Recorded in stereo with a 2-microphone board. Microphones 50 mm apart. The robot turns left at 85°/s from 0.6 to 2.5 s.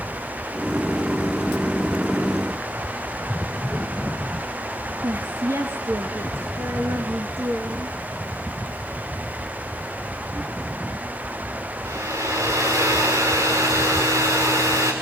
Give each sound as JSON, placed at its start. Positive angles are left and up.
{"t": 5.0, "sound": "a woman speaking", "side_deg": -60, "distance_m": 3.0}
{"t": 11.8, "sound": "a hair dryer", "side_deg": -75, "distance_m": 6.0}